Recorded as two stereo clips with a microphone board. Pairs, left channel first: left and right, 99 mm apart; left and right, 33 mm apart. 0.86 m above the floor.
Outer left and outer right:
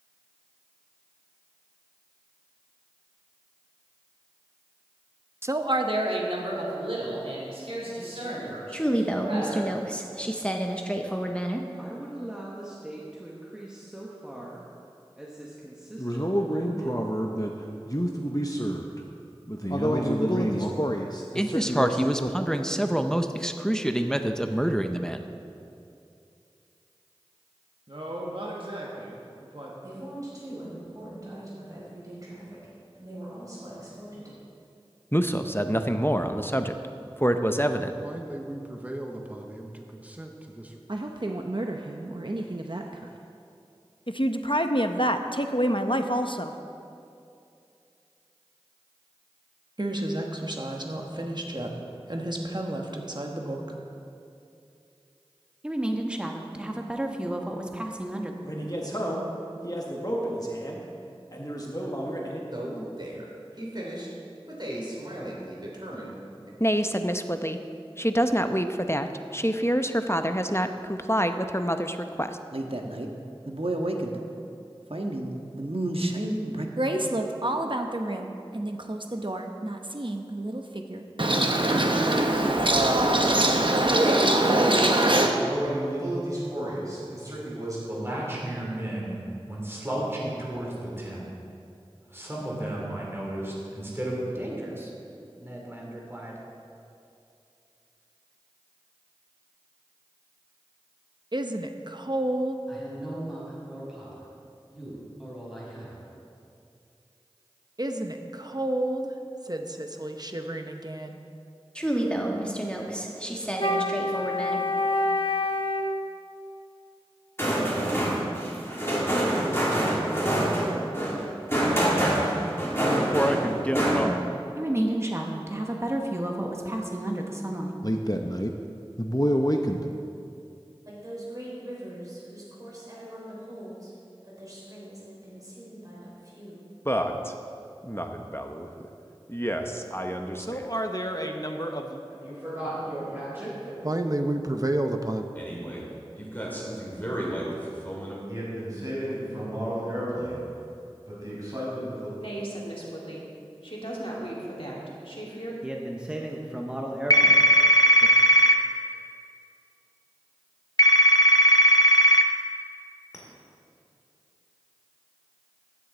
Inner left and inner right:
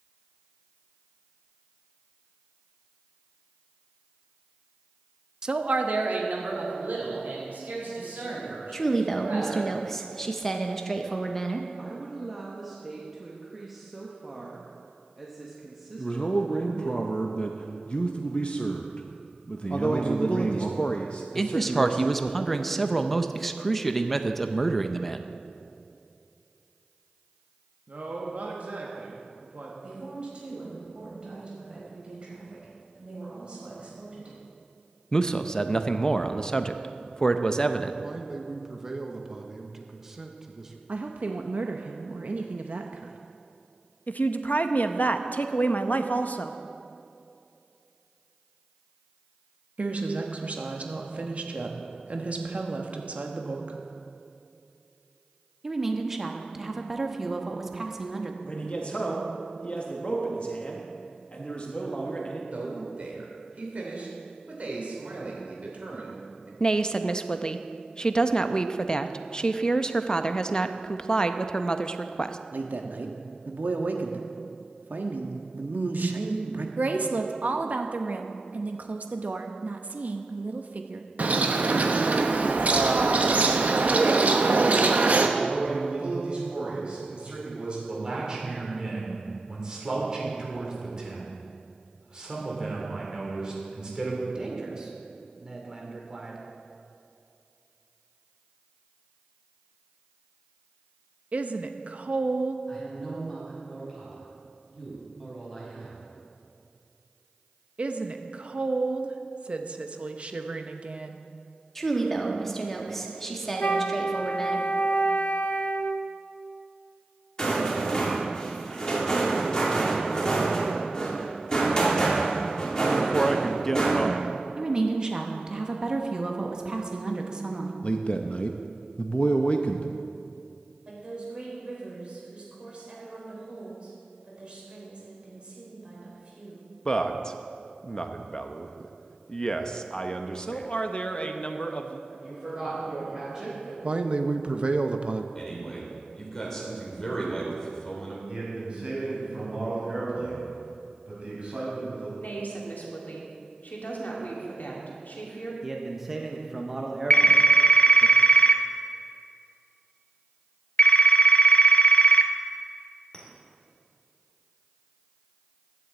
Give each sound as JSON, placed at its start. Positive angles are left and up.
{"t": 5.4, "sound": "a man speaking", "side_deg": -25, "distance_m": 0.5}
{"t": 8.7, "sound": "a woman speaking", "side_deg": 10, "distance_m": 0.7}
{"t": 11.8, "sound": "a woman speaking", "side_deg": -10, "distance_m": 1.2}
{"t": 16.0, "sound": "a man speaking", "side_deg": 35, "distance_m": 0.7}
{"t": 19.7, "sound": "a man speaking", "side_deg": 40, "distance_m": 0.5}
{"t": 21.4, "sound": "a man speaking", "side_deg": 5, "distance_m": 0.5}
{"t": 27.9, "sound": "a man speaking", "side_deg": -55, "distance_m": 1.2}
{"t": 29.8, "sound": "a woman speaking", "side_deg": -35, "distance_m": 5.0}
{"t": 35.1, "sound": "a man speaking", "side_deg": 20, "distance_m": 0.5}
{"t": 38.0, "sound": "a man speaking", "side_deg": -15, "distance_m": 1.0}
{"t": 40.9, "sound": "a woman speaking", "side_deg": -50, "distance_m": 0.6}
{"t": 44.1, "sound": "a woman speaking", "side_deg": 55, "distance_m": 0.6}
{"t": 49.8, "sound": "a woman speaking", "side_deg": -45, "distance_m": 1.2}
{"t": 55.6, "sound": "a woman speaking", "side_deg": -10, "distance_m": 1.0}
{"t": 58.5, "sound": "a man speaking", "side_deg": 40, "distance_m": 1.5}
{"t": 62.5, "sound": "a man speaking", "side_deg": -50, "distance_m": 3.0}
{"t": 66.6, "sound": "a woman speaking", "side_deg": 25, "distance_m": 0.5}
{"t": 72.5, "sound": "a man speaking", "side_deg": -70, "distance_m": 1.1}
{"t": 76.8, "sound": "a woman speaking", "side_deg": -55, "distance_m": 0.9}
{"t": 81.2, "sound": "a bird", "side_deg": -55, "distance_m": 0.9}
{"t": 85.4, "sound": "a man speaking", "side_deg": -35, "distance_m": 5.0}
{"t": 87.9, "sound": "a man speaking", "side_deg": -25, "distance_m": 3.0}
{"t": 94.3, "sound": "a man speaking", "side_deg": -25, "distance_m": 2.0}
{"t": 101.3, "sound": "a woman speaking", "side_deg": -50, "distance_m": 0.7}
{"t": 102.7, "sound": "a man speaking", "side_deg": 0, "distance_m": 5.0}
{"t": 107.8, "sound": "a woman speaking", "side_deg": -40, "distance_m": 0.8}
{"t": 111.8, "sound": "a woman speaking", "side_deg": 10, "distance_m": 1.5}
{"t": 113.6, "sound": "a flute", "side_deg": 60, "distance_m": 0.7}
{"t": 117.4, "sound": "a rattle", "side_deg": 25, "distance_m": 2.5}
{"t": 123.0, "sound": "a man speaking", "side_deg": 15, "distance_m": 0.6}
{"t": 124.6, "sound": "a woman speaking", "side_deg": -25, "distance_m": 1.0}
{"t": 127.8, "sound": "a man speaking", "side_deg": 40, "distance_m": 0.6}
{"t": 130.8, "sound": "a woman speaking", "side_deg": -35, "distance_m": 4.0}
{"t": 136.8, "sound": "a man speaking", "side_deg": 25, "distance_m": 0.8}
{"t": 140.4, "sound": "a man speaking", "side_deg": 40, "distance_m": 0.8}
{"t": 142.1, "sound": "a woman speaking", "side_deg": -25, "distance_m": 4.0}
{"t": 143.8, "sound": "a man speaking", "side_deg": -35, "distance_m": 0.7}
{"t": 145.3, "sound": "a man speaking", "side_deg": 20, "distance_m": 3.0}
{"t": 148.3, "sound": "a man speaking", "side_deg": -35, "distance_m": 4.5}
{"t": 152.2, "sound": "a woman speaking", "side_deg": 65, "distance_m": 2.5}
{"t": 155.6, "sound": "a man speaking", "side_deg": -10, "distance_m": 0.9}
{"t": 157.1, "sound": "a phone ringing", "side_deg": 40, "distance_m": 0.7}
{"t": 163.1, "sound": "a clink", "side_deg": 30, "distance_m": 2.0}